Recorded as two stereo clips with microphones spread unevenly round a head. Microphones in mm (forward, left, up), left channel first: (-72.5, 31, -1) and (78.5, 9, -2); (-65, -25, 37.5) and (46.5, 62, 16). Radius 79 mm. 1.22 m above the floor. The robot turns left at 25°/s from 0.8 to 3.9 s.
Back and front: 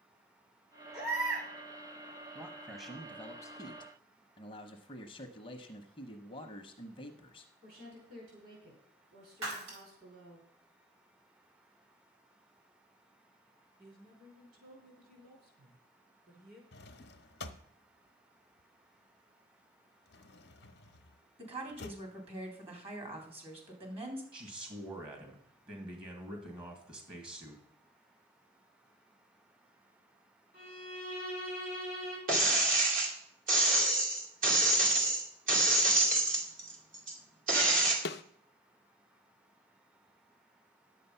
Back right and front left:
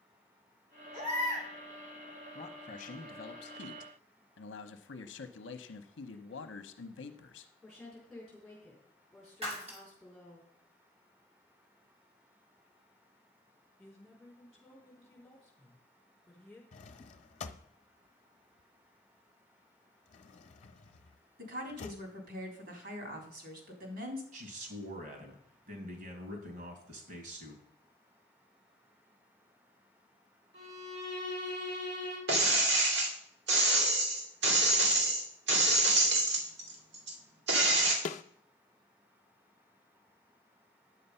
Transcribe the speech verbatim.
Rock crushing develops heat and allows a freer circulation of heated waters and vapors. Or Chanticleer to wake it, or stir the house below. He has never even told me that he loves me, but he is. The cottages were prepared for the higher officers, but the men's... She swore at him, then began ripping off the spacesuit.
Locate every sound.
0.9 s a baby crying: 80° left, 8.5 m; by 1.5 s 70° left, 8.5 m
2.4 s a man speaking: 85° right, 0.8 m; by 7.5 s 125° right, 0.8 m
7.6 s a woman speaking: 50° right, 5 m
9.4 s breaking glass: 20° right, 4.5 m
13.8 s a woman speaking: 50° right, 4.5 m
16.7 s a drawer: 175° right, 0.9 m
21.4 s a woman speaking: 45° left, 3.5 m
24.3 s a man speaking: 50° left, 2.5 m
30.5 s a violin: 15° left, 6 m
32.3 s breaking glass: 30° left, 3 m
38.0 s a snare drum: 175° right, 0.5 m